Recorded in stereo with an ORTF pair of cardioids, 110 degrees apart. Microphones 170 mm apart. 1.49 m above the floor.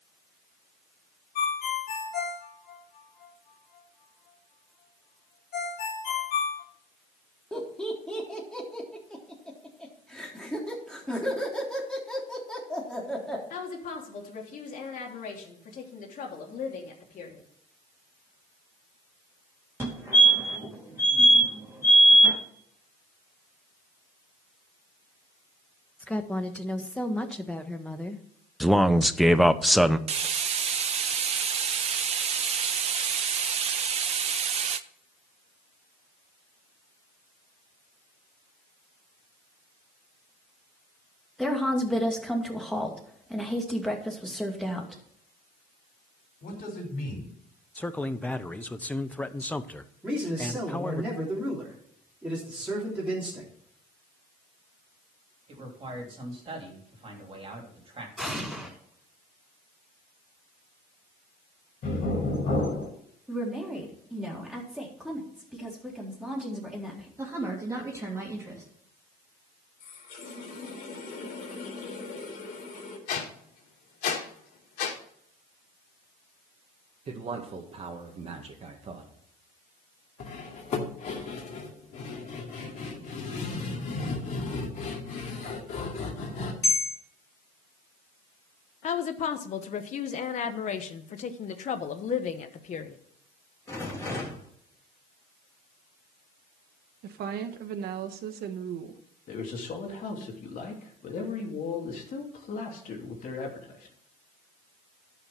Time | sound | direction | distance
1.4 | a ringtone | 65° left | 3 m
7.5 | laughter | 5° left | 3.5 m
13.5 | a woman speaking | 50° left | 3 m
19.8 | a fire alarm | 15° right | 3.5 m
26.0 | a woman speaking | 5° left | 1.2 m
28.6 | a man speaking | straight ahead | 0.6 m
30.1 | frying | 40° right | 0.8 m
41.4 | a woman speaking | 5° left | 2.5 m
46.4 | a man speaking | 55° left | 5 m
47.8 | a man speaking | 10° left | 0.8 m
50.0 | a man speaking | 10° right | 3 m
55.5 | a man speaking | 35° right | 3.5 m
58.2 | an explosion | 5° right | 5.5 m
61.8 | knocking | 55° left | 5 m
63.3 | a woman speaking | 5° right | 3.5 m
67.2 | a woman speaking | 15° right | 3 m
69.8 | a running tap | 55° left | 4 m
73.1 | a whoosh | 65° left | 3.5 m
77.1 | a man speaking | 40° right | 2 m
80.2 | cutlery clinking | 50° left | 2.5 m
86.6 | a bell | 20° left | 3.5 m
88.8 | a woman speaking | 45° left | 1.0 m
93.7 | a rattle | 15° left | 3 m
97.0 | a woman speaking | 70° right | 1.2 m
99.3 | a man speaking | 50° left | 2.5 m